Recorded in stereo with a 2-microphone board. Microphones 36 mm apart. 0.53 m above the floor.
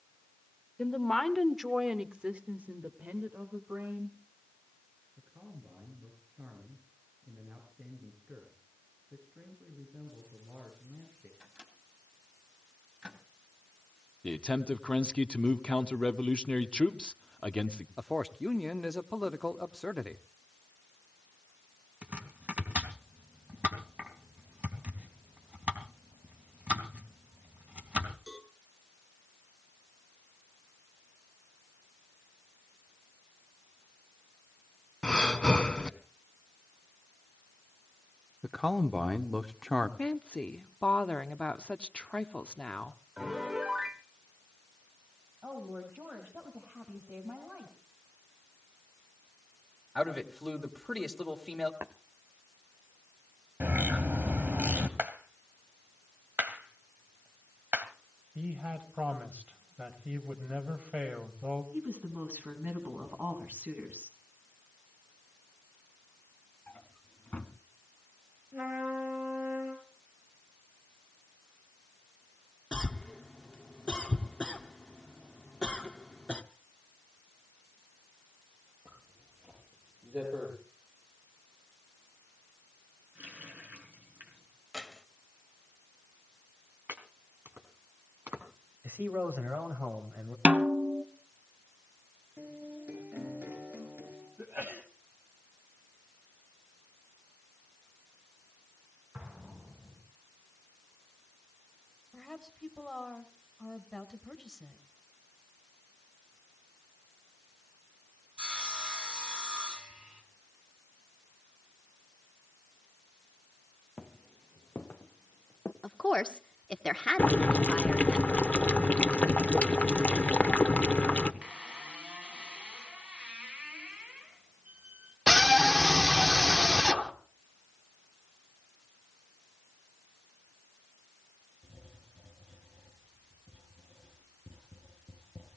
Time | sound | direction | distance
0.8 | a woman speaking | 20° left (ahead or behind) | 1.5 m
5.2 | a man speaking | 70° right (ahead or behind) | 7.5 m
11.4 | a microwave | 35° right (ahead or behind) | 2.5 m
14.2 | a man speaking | 25° left (ahead or behind) | 0.8 m
18.0 | a man speaking | 10° left (ahead or behind) | 0.6 m
22.0 | chopping | 50° right (ahead or behind) | 3 m
28.3 | a cowbell | 15° right (ahead or behind) | 5.5 m
35.0 | breathing | 25° left (ahead or behind) | 0.8 m
38.4 | a man speaking | centre (ahead or behind) | 1.1 m
40.0 | a woman speaking | 30° left (ahead or behind) | 0.7 m
43.2 | a piano | 25° right (ahead or behind) | 1.0 m
45.4 | a woman speaking | 70° right (ahead or behind) | 4 m
50.0 | a man speaking | 15° right (ahead or behind) | 2 m
51.8 | tapping | 75° right (ahead or behind) | 0.7 m
53.6 | a bird | 50° right (ahead or behind) | 1.6 m
55.0 | a clap | 65° right (ahead or behind) | 2 m
58.4 | a man speaking | 40° right (ahead or behind) | 3 m
61.7 | a woman speaking | 65° right (ahead or behind) | 5.5 m
66.7 | a drawer | 40° left (ahead or behind) | 1.1 m
68.5 | a trumpet | 75° right (ahead or behind) | 7 m
72.7 | a cough | 20° left (ahead or behind) | 0.9 m
78.8 | a zipper | 45° right (ahead or behind) | 8 m
83.2 | a running tap | 55° right (ahead or behind) | 5 m
84.7 | keys jangling | 5° right (ahead or behind) | 1.8 m
86.9 | chopping | 75° right (ahead or behind) | 3 m
88.8 | a man speaking | 70° right (ahead or behind) | 3.5 m
90.5 | a snare drum | 45° right (ahead or behind) | 1.0 m
92.4 | a guitar | 60° right (ahead or behind) | 7 m
94.4 | a sneeze | 70° right (ahead or behind) | 4 m
99.1 | an explosion | 60° right (ahead or behind) | 9.5 m
102.1 | a woman speaking | 15° left (ahead or behind) | 2 m
108.4 | sawing | 30° right (ahead or behind) | 5.5 m
114.0 | footsteps | 10° left (ahead or behind) | 0.6 m
115.8 | a woman speaking | 25° left (ahead or behind) | 1.1 m
117.2 | boiling | 40° left (ahead or behind) | 1.0 m
121.4 | a squeak | 35° right (ahead or behind) | 1.7 m
125.3 | a scream | 10° right (ahead or behind) | 1.3 m
131.6 | writing | 25° right (ahead or behind) | 9 m